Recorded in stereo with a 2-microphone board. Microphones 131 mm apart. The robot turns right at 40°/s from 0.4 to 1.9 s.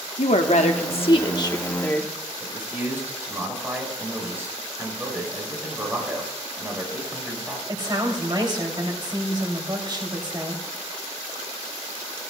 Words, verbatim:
You are rather conceited, she declared. It refused to modify it in the least, and voted as if in bravado another eight hundred thousand. It sounds nicer than it seems in the book, she would say.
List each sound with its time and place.
0.2 s a woman speaking: 105° left, 1.1 m; by 2.1 s 165° left, 1.1 m
2.4 s a man speaking: 15° right (ahead or behind), 4 m
7.7 s a woman speaking: 35° right (ahead or behind), 3 m